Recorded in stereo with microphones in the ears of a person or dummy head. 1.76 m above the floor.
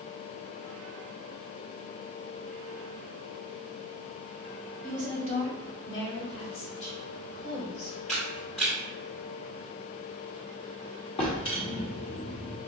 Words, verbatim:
It was a dark, narrow passage. Closed.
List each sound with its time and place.
4.8 s a woman speaking: 5° left (ahead or behind), 1.0 m; by 8.0 s 85° left, 3 m
8.1 s a camera shutter: centre (ahead or behind), 2 m
11.2 s a drawer: 20° left (ahead or behind), 0.9 m